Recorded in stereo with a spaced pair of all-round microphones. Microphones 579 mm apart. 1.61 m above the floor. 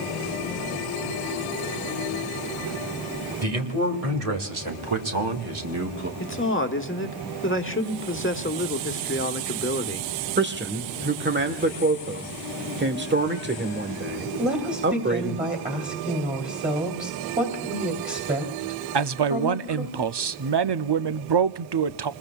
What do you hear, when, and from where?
3.4 s a man speaking: 80° right, 3 m; by 6.1 s 15° right (ahead or behind), 1.9 m
6.2 s a man speaking: 20° left (ahead or behind), 1.2 m
10.4 s a man speaking: 20° right (ahead or behind), 1.3 m
14.4 s a woman speaking: 15° right (ahead or behind), 2.5 m
18.9 s a man speaking: 45° right (ahead or behind), 0.5 m